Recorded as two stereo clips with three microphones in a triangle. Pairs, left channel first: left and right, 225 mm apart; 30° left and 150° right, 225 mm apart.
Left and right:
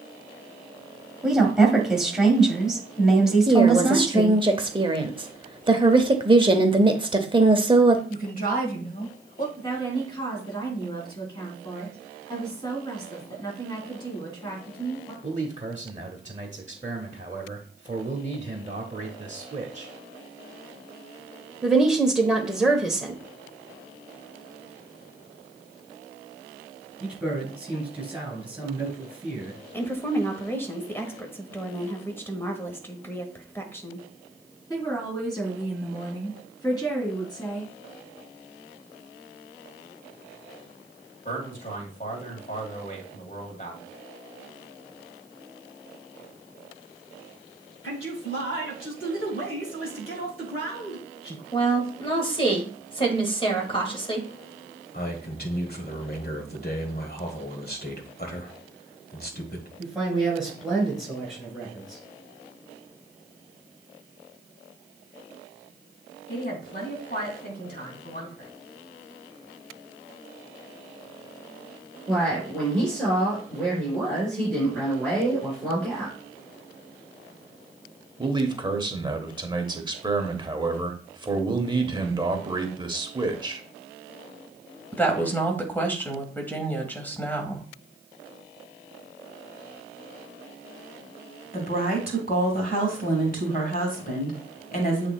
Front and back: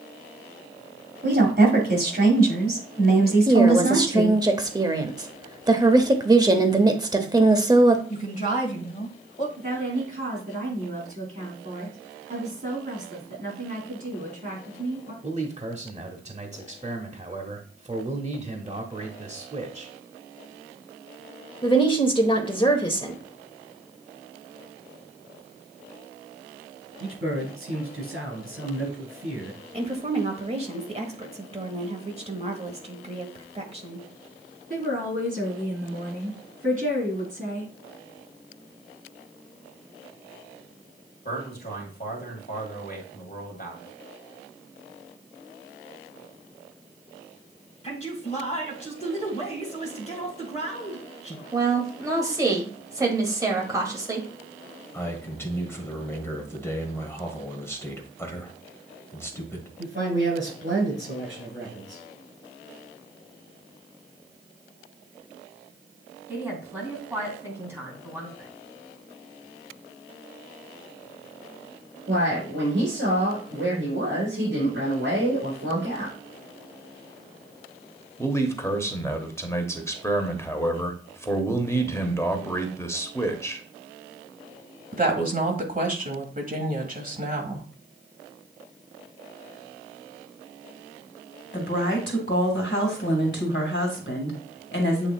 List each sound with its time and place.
1.2 s a woman speaking: 175° right, 1.9 m
3.5 s a woman speaking: 110° right, 0.9 m
8.1 s a woman speaking: 65° left, 1.6 m
9.6 s a woman speaking: 160° left, 3.5 m
15.2 s a man speaking: 115° right, 1.0 m
21.6 s a woman speaking: 5° right, 0.9 m
27.0 s a man speaking: 175° right, 4 m
29.7 s a woman speaking: 165° left, 1.3 m
34.7 s a woman speaking: 160° left, 3.5 m
41.2 s a man speaking: 55° left, 2.0 m
47.8 s a man speaking: 85° left, 1.7 m
51.5 s a woman speaking: 145° left, 1.8 m
54.9 s a man speaking: 105° left, 1.4 m
59.8 s a man speaking: straight behind, 4.5 m
66.3 s a woman speaking: 135° left, 3 m
72.1 s a woman speaking: 175° left, 4 m
78.2 s a man speaking: 40° right, 1.0 m
84.9 s a woman speaking: 170° left, 1.5 m
91.5 s a woman speaking: 50° left, 2.5 m